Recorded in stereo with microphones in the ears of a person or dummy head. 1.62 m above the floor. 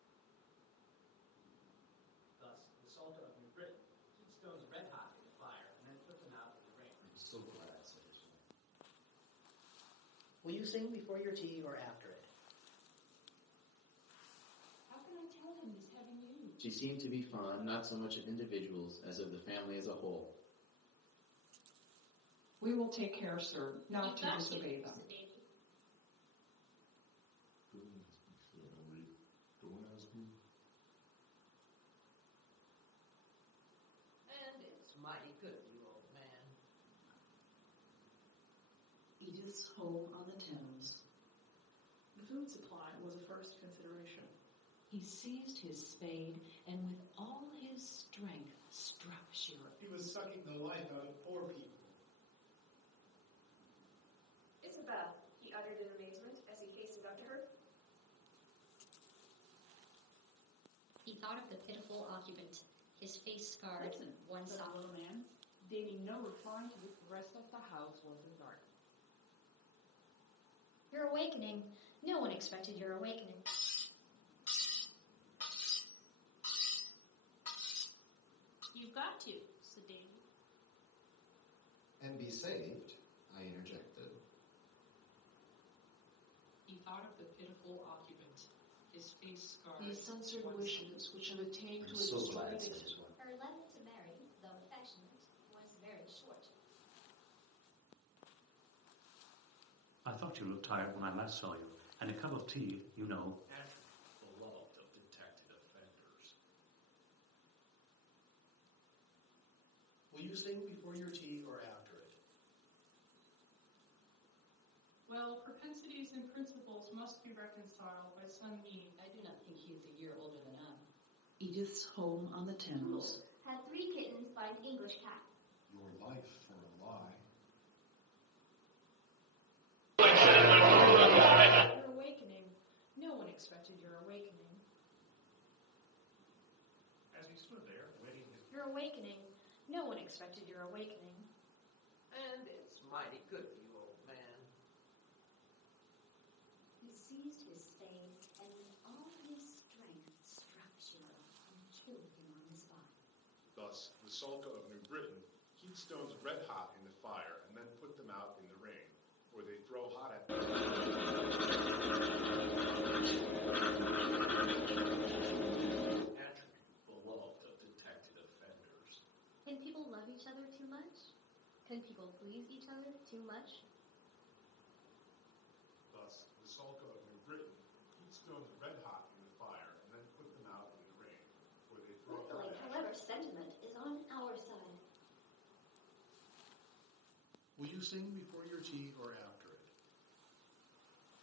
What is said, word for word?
Thus, the Psalter of New Britain keeps stones red hot in the fire and then put them out in the rain. I'm so glad I said it. Will you sing before your tea or after it? How can I tell him he's having news? She seemed to be fond not so much of individuals as of the family as a whole. We will take care, sir, not to disobey them. And it's mighty good, you old man. Edith's home on the Thames. The food supply was a first consideration. He seized his spade and with all his strength struck Shira. He was sucking the life out of poor people. Isabel, he uttered in amazement as he hastened up to her. He thought of the pitiful occupant, his face scarred, Listen, one side. The little man, deigning no reply to the rest of the house, was in the dark. Your awakening. No one expected your awakening. You've got to, said Davy. And be saved, I interjected. He thought of the pitiful occupant, his face scarred. These censored wishes which have attained to a so destroyed existence. Her letter to Mary, though affectionate, was very short. I thought you looked tired when I last saw you, and a cup of tea, you know. Ashby, beloved of detected offenders. Will you sing before your tea or after it? Well, propensities and principles must be reconciled by some means. I do not think he is a year older than I. Edith's home on the Thames. Had three kittens by an English cat. Your life for a lie. Your awakening. No one expected your awakening. As he stood there, waiting his... Your awakening. No one expected your awakening. And it's mighty good for you, old man. He seized his spade and with all his strength struck Shira and killed him on the spot. Thus, the Psalter of New Britain keeps stones red hot in the fire and then put them out in the rain, or they throw hot at them. Attribute beloved of detected offenders. Can people love each other too much? Can people please each other too much? Thus, the Psalter of New Britain keeps stones red hot in the fire and then put them out in the rain, or they throw hot at them. However, sentiment is on our side. Will you sing before your tea or after it?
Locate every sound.
2.4 s a man speaking: 65° right (ahead or behind), 2.5 m
7.0 s a man speaking: 70° right (ahead or behind), 1.1 m
10.4 s a man speaking: 50° left (ahead or behind), 0.7 m
14.9 s a woman speaking: 85° left, 2 m
16.6 s a man speaking: 70° left (ahead or behind), 1.5 m
22.6 s a woman speaking: 75° right (ahead or behind), 1.6 m
24.0 s a woman speaking: 55° right (ahead or behind), 1.8 m
27.7 s a man speaking: 55° left (ahead or behind), 2.5 m
34.3 s a woman speaking: 45° right (ahead or behind), 0.7 m
39.2 s a woman speaking: 50° right (ahead or behind), 1.9 m
42.1 s a woman speaking: 60° right (ahead or behind), 2.5 m
44.9 s a woman speaking: 30° left (ahead or behind), 1.4 m
49.8 s a man speaking: 60° right (ahead or behind), 1.7 m
54.6 s a woman speaking: 65° right (ahead or behind), 1.8 m
61.1 s a woman speaking: 60° right (ahead or behind), 0.8 m
63.8 s a woman speaking: 80° left, 1.8 m
67.0 s a woman speaking: 75° left (ahead or behind), 0.7 m
70.9 s a woman speaking: 60° left (ahead or behind), 1.1 m
73.5 s cutlery clinking: 30° left (ahead or behind), 1.0 m
78.7 s a woman speaking: 80° left, 0.7 m
82.0 s a man speaking: 80° left, 2 m
86.7 s a woman speaking: 60° left (ahead or behind), 2.5 m
89.8 s a woman speaking: 10° right (ahead or behind), 0.9 m
91.8 s a man speaking: 50° right (ahead or behind), 2 m
93.2 s a woman speaking: centre (ahead or behind), 1.0 m
100.0 s a man speaking: 70° right (ahead or behind), 0.7 m
103.5 s a man speaking: 80° right, 1.1 m
110.1 s a man speaking: 55° left (ahead or behind), 1.9 m
115.1 s a woman speaking: 85° right, 2.5 m
119.0 s a woman speaking: 35° right (ahead or behind), 1.5 m
121.4 s a woman speaking: 45° right (ahead or behind), 0.7 m
122.8 s a woman speaking: 50° right (ahead or behind), 1.4 m
125.7 s a man speaking: 55° left (ahead or behind), 2 m
130.0 s a clap: 45° right (ahead or behind), 0.5 m
131.7 s a woman speaking: 55° left (ahead or behind), 2.0 m
137.1 s a man speaking: 70° right (ahead or behind), 1.9 m
138.5 s a woman speaking: 10° left (ahead or behind), 0.9 m
142.1 s a woman speaking: 45° left (ahead or behind), 0.9 m
146.8 s a woman speaking: 60° left (ahead or behind), 1.4 m
153.6 s a man speaking: 5° right (ahead or behind), 1.1 m
160.3 s writing: 5° left (ahead or behind), 0.9 m
166.1 s a man speaking: 65° right (ahead or behind), 2 m
169.5 s a woman speaking: 20° right (ahead or behind), 0.7 m
175.9 s a man speaking: 80° left, 2 m
182.1 s a woman speaking: 75° left (ahead or behind), 1.9 m
187.6 s a man speaking: 75° right (ahead or behind), 0.8 m